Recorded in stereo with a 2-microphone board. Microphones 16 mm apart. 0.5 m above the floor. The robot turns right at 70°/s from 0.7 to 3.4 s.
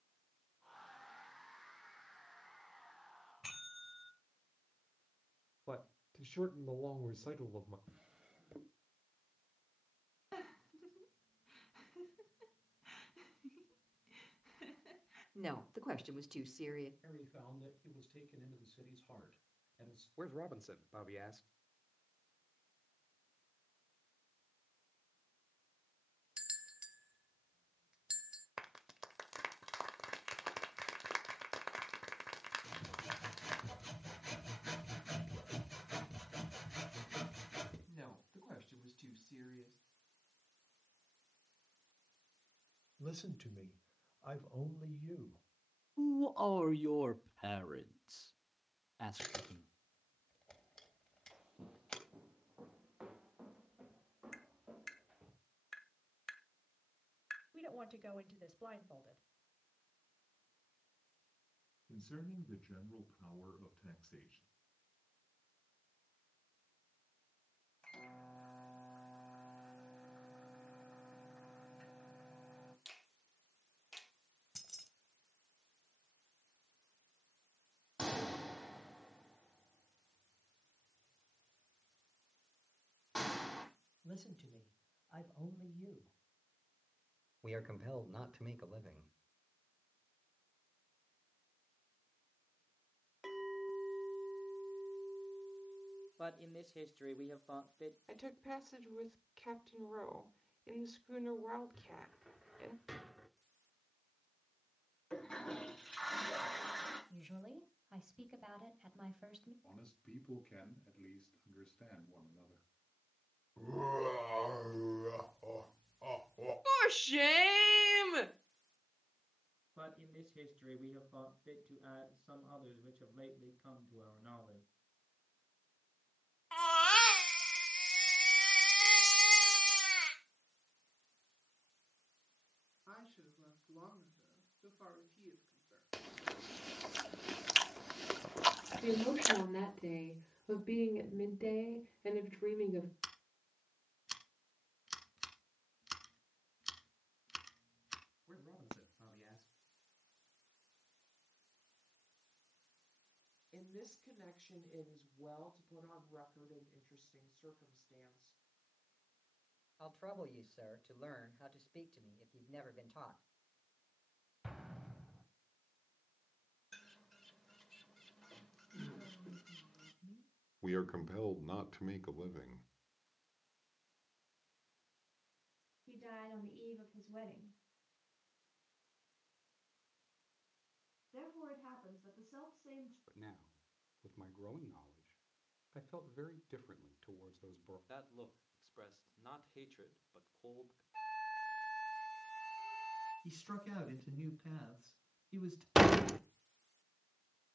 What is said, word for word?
But to shorten the long recital of my... No, the question was too serious. Harry found that he was taken into the city's heart. And his... Where's Robinson? Bobby asked. No, the question was too serious. Listen to me. I've only you. Who are your parents? Asked the king. We don't want to go into this blindfolded. Concerning the general power of taxation. Listen to me. I've only you. We are compelled not to make a living. But in this history we have found that... I took passage with Captain Rowe in the schooner Wildcat, and... Usually, I speak about it at my first meeting. Honest people can at least understand one another. For shame! But in this history we have thought fit to add some others which have lately come to our knowledge. I should have left long ago, so far as he is concerned. The emotion on that day of being at midday and of dreaming of Where's Robinson? Bobby asked. And this connection is well to put on record an interesting circumstance. I'll trouble you, sir, to learn how to speak to me if you've never been taught. We are compelled not to make a living. He died on the eve of his wedding. Therefore it happens that the self-same... But now, with my growing knowledge, I felt very differently towards those bro- That look expressed not hatred, but cold... He struck out into new paths. He was... T-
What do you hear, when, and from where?
3.4 s a bell: 10° right (ahead or behind), 3 m
5.7 s a man speaking: 50° left (ahead or behind), 1.3 m
7.9 s a drawer: 70° right (ahead or behind), 1.0 m
10.3 s a giggle: 30° left (ahead or behind), 1.6 m
15.3 s a woman speaking: 30° right (ahead or behind), 1.6 m
17.0 s a man speaking: 60° left (ahead or behind), 7.5 m
20.2 s a man speaking: 5° right (ahead or behind), 1.1 m
26.4 s a bell: 65° right (ahead or behind), 0.9 m
28.6 s a clap: 35° right (ahead or behind), 1.2 m
32.6 s sawing: 45° right (ahead or behind), 4.5 m
37.9 s a woman speaking: 70° left (ahead or behind), 4 m
43.0 s a man speaking: 60° left (ahead or behind), 1.9 m
46.0 s a man speaking: 15° left (ahead or behind), 0.7 m
49.2 s a camera shutter: 50° left (ahead or behind), 3.5 m
51.3 s footsteps: 35° right (ahead or behind), 0.7 m; by 55.3 s 70° right (ahead or behind), 5.5 m
54.3 s tapping: 30° left (ahead or behind), 1.7 m
57.5 s a woman speaking: 45° right (ahead or behind), 2 m
61.9 s a man speaking: 70° left (ahead or behind), 4.5 m
67.8 s a microwave: 70° left (ahead or behind), 3 m
72.8 s a finger snap: 10° left (ahead or behind), 1.2 m
74.5 s keys jangling: 45° left (ahead or behind), 1.6 m
78.0 s a pop: 60° left (ahead or behind), 9 m
84.0 s a man speaking: 65° left (ahead or behind), 3.5 m
87.4 s a man speaking: 50° right (ahead or behind), 2 m
93.2 s a clink: 15° right (ahead or behind), 1.6 m
96.2 s a man speaking: 5° left (ahead or behind), 0.9 m
98.1 s a woman speaking: 5° right (ahead or behind), 1.9 m
101.7 s a cupboard door: 15° right (ahead or behind), 1.2 m
105.1 s a toilet flushing: 80° left, 5.5 m
107.1 s a woman speaking: 50° right (ahead or behind), 3 m
109.6 s a man speaking: 70° left (ahead or behind), 8.5 m
113.6 s laughter: centre (ahead or behind), 1.9 m
116.7 s a shout: centre (ahead or behind), 1.4 m
119.8 s a man speaking: 75° right (ahead or behind), 5.5 m
126.5 s a baby crying: 80° left, 2.5 m
132.9 s a woman speaking: 65° right (ahead or behind), 6 m
135.9 s chewing: 25° left (ahead or behind), 0.5 m
138.8 s a woman speaking: 80° left, 9.5 m
143.0 s scissors: centre (ahead or behind), 1.7 m
148.3 s a man speaking: 80° right, 4.5 m
153.5 s a woman speaking: 85° left, 6.5 m
159.8 s a man speaking: 50° left (ahead or behind), 2 m
164.4 s an explosion: 15° right (ahead or behind), 3.5 m
166.7 s a bird: 25° left (ahead or behind), 1.6 m
168.9 s a woman speaking: 75° left (ahead or behind), 9 m
170.6 s a man speaking: 5° left (ahead or behind), 1.3 m
175.9 s a woman speaking: 85° left, 8.5 m
181.1 s a woman speaking: 65° left (ahead or behind), 6 m
183.1 s a man speaking: 50° right (ahead or behind), 1.4 m
187.9 s a man speaking: centre (ahead or behind), 1.6 m
190.9 s a flute: 50° left (ahead or behind), 4 m
193.2 s a man speaking: 50° right (ahead or behind), 6 m
195.8 s a door slam: 25° right (ahead or behind), 0.6 m